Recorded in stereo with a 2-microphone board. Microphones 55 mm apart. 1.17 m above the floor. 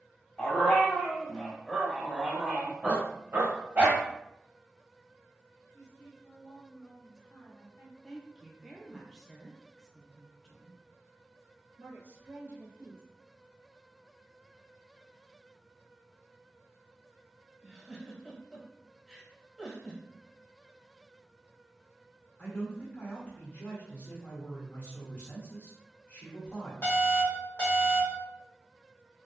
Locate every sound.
0.4 s a dog barking: 25° left (ahead or behind), 1.3 m; by 4.0 s 40° right (ahead or behind), 1.3 m
5.7 s a woman speaking: 55° left (ahead or behind), 1.9 m
8.0 s a woman speaking: 5° left (ahead or behind), 0.5 m
11.8 s a woman speaking: 40° right (ahead or behind), 0.6 m
17.6 s a giggle: 10° right (ahead or behind), 1.0 m
22.4 s a man speaking: 35° left (ahead or behind), 1.7 m
26.8 s an alarm: 40° left (ahead or behind), 1.5 m